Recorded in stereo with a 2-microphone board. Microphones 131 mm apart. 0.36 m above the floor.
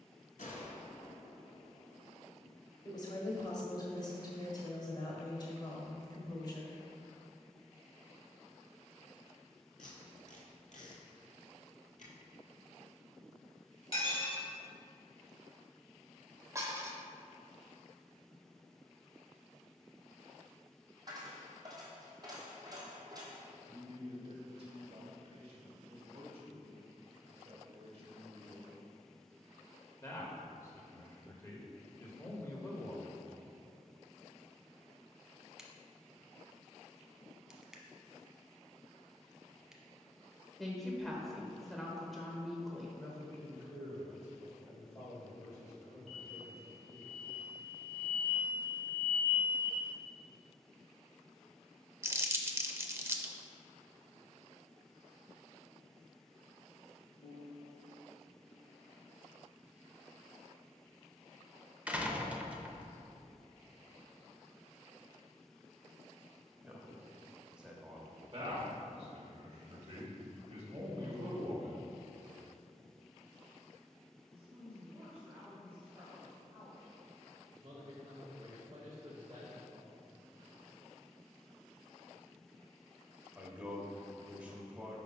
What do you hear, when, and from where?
0.4 s a gunshot: 80° left, 1.0 m
2.9 s a woman speaking: 30° left (ahead or behind), 1.5 m
9.8 s tape being pulled: 70° left (ahead or behind), 1.5 m
13.9 s dishes clattering: 45° left (ahead or behind), 1.1 m
16.6 s dishes clattering: 25° right (ahead or behind), 0.8 m
21.1 s a dropped coin: 30° right (ahead or behind), 1.6 m
23.7 s a man speaking: 50° right (ahead or behind), 1.5 m
30.0 s a man speaking: 20° left (ahead or behind), 1.1 m
35.6 s a crack: 5° right (ahead or behind), 0.7 m
40.6 s a woman speaking: centre (ahead or behind), 0.9 m
43.0 s a man speaking: 25° left (ahead or behind), 1.7 m
46.1 s an explosion: 70° left (ahead or behind), 2.0 m
52.0 s crumpling: 20° right (ahead or behind), 0.5 m
57.2 s a piano: 65° left (ahead or behind), 1.4 m
61.9 s a door slam: 10° right (ahead or behind), 0.6 m
66.6 s a man speaking: 10° right (ahead or behind), 0.9 m
68.3 s a man speaking: 45° right (ahead or behind), 1.4 m
74.3 s a woman speaking: 15° right (ahead or behind), 1.9 m
77.5 s a man speaking: 40° right (ahead or behind), 1.1 m
83.3 s a man speaking: 10° right (ahead or behind), 1.0 m